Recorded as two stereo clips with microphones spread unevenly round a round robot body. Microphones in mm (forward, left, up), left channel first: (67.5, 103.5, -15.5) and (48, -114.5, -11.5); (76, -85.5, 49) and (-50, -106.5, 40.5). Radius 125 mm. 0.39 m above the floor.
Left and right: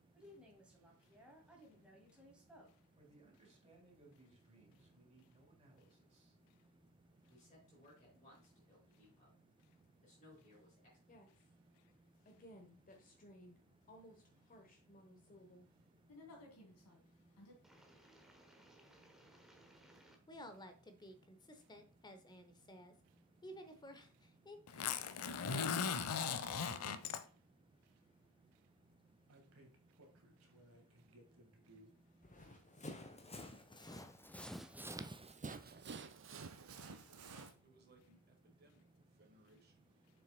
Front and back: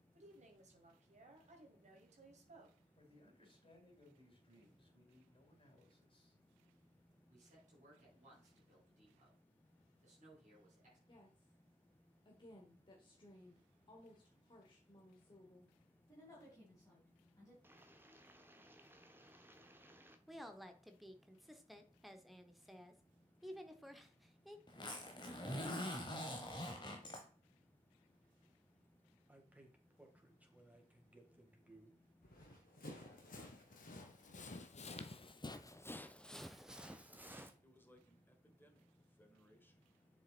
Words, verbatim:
Good evening, Mister Lapierre. I didn't know you till you spoke. By the understanding of these dreams, we need no analysis. We set to work at once to build the depot. The snow here was ex- Yes. Again, that strained, almost harsh monosyllable. Then another came in sight, and it... We all like to be consistent, as Annie says, even if we're... I paint portraits when I can get them to do. It was like an epidemic of veneration.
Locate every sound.
0.1 s a woman speaking: straight behind, 2 m
3.0 s a man speaking: 30° right, 3.5 m
7.3 s a man speaking: 150° left, 4.5 m
11.1 s a woman speaking: 55° left, 1.3 m
16.1 s a woman speaking: 85° left, 3 m
17.6 s boiling: straight behind, 1.0 m
20.3 s a woman speaking: 115° left, 0.8 m
24.7 s a zipper: 75° left, 0.7 m
29.3 s a man speaking: 95° right, 2.5 m
32.2 s running footsteps: 30° left, 1.9 m; by 37.5 s 95° right, 1.5 m
37.6 s a man speaking: 65° right, 1.8 m